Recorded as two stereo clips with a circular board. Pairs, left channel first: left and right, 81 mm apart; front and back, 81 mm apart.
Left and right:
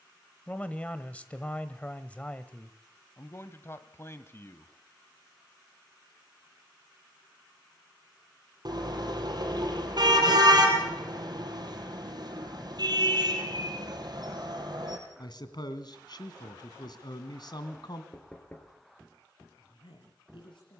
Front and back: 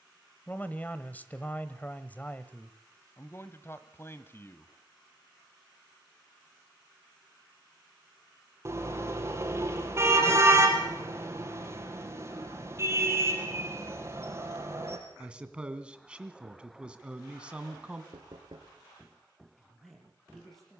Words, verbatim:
Romanianus divined her anxiety. I'm going to talk plain to you. I suppose she thought it was only some comp...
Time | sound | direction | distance
0.5 | a man speaking | 35° left | 1.1 m
3.2 | a man speaking | 45° left | 1.2 m
8.7 | a car horn | 125° right | 3.5 m
15.2 | a man speaking | 105° left | 1.8 m
18.1 | knocking | 160° left | 3 m
19.6 | a woman speaking | 85° left | 5 m